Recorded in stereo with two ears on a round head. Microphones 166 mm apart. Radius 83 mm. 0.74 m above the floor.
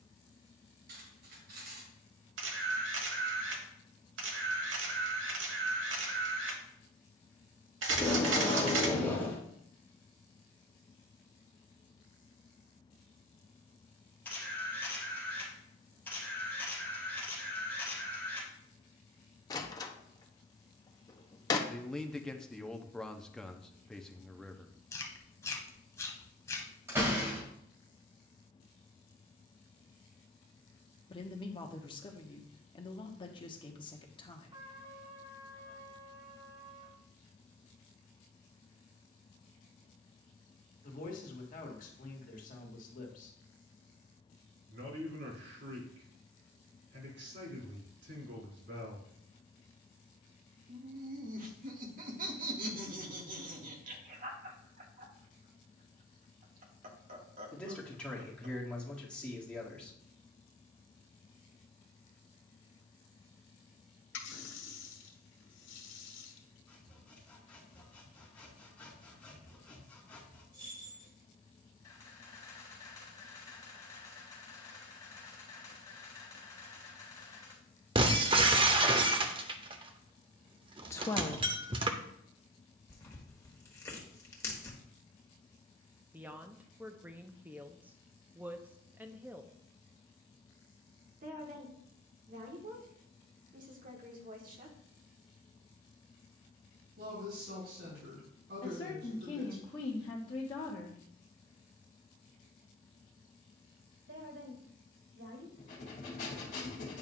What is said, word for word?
They leaned against the old bronze guns facing the river. But in the meanwhile, they'll discover you, and they'll not let you escape a second time. The voices without explained their soundless lips. Not even a shriek, and excitedly tingled his bell. The district attorney appeared as much at sea as the others. Twelve. Beyond were green fields, woods, and hills. They are then valuable? Missus Gregory's voice shook. Love is self-centered. A certain king and queen had three daughters. They are then valuable?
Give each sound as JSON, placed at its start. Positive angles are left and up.
{"t": 0.9, "sound": "cutlery clinking", "side_deg": -55, "distance_m": 2.0}
{"t": 2.4, "sound": "a camera shutter", "side_deg": -75, "distance_m": 1.2}
{"t": 7.9, "sound": "tape being pulled", "side_deg": 10, "distance_m": 3.5}
{"t": 14.2, "sound": "a camera shutter", "side_deg": 10, "distance_m": 3.0}
{"t": 19.5, "sound": "a door slam", "side_deg": 20, "distance_m": 0.6}
{"t": 21.7, "sound": "a man speaking", "side_deg": 5, "distance_m": 0.7}
{"t": 24.9, "sound": "chewing", "side_deg": 15, "distance_m": 0.9}
{"t": 26.9, "sound": "a door slam", "side_deg": -15, "distance_m": 3.5}
{"t": 31.1, "sound": "a woman speaking", "side_deg": 25, "distance_m": 1.0}
{"t": 34.5, "sound": "a trumpet", "side_deg": -25, "distance_m": 1.2}
{"t": 40.8, "sound": "a man speaking", "side_deg": 45, "distance_m": 1.5}
{"t": 44.7, "sound": "a man speaking", "side_deg": -65, "distance_m": 2.5}
{"t": 50.7, "sound": "laughter", "side_deg": -50, "distance_m": 1.7}
{"t": 57.5, "sound": "a man speaking", "side_deg": 5, "distance_m": 1.8}
{"t": 64.1, "sound": "a running tap", "side_deg": 75, "distance_m": 1.3}
{"t": 66.7, "sound": "sawing", "side_deg": 10, "distance_m": 3.0}
{"t": 70.5, "sound": "keys jangling", "side_deg": -30, "distance_m": 3.5}
{"t": 71.8, "sound": "a camera shutter", "side_deg": 20, "distance_m": 4.0}
{"t": 78.0, "sound": "breaking glass", "side_deg": -25, "distance_m": 0.5}
{"t": 80.9, "sound": "a woman speaking", "side_deg": 15, "distance_m": 0.7}
{"t": 82.9, "sound": "tearing paper", "side_deg": 15, "distance_m": 1.3}
{"t": 86.1, "sound": "a woman speaking", "side_deg": -10, "distance_m": 0.5}
{"t": 91.2, "sound": "a woman speaking", "side_deg": -50, "distance_m": 1.5}
{"t": 97.0, "sound": "a woman speaking", "side_deg": -55, "distance_m": 4.0}
{"t": 98.6, "sound": "a woman speaking", "side_deg": 25, "distance_m": 1.0}
{"t": 104.1, "sound": "a woman speaking", "side_deg": -75, "distance_m": 3.5}
{"t": 105.6, "sound": "breathing", "side_deg": 40, "distance_m": 1.9}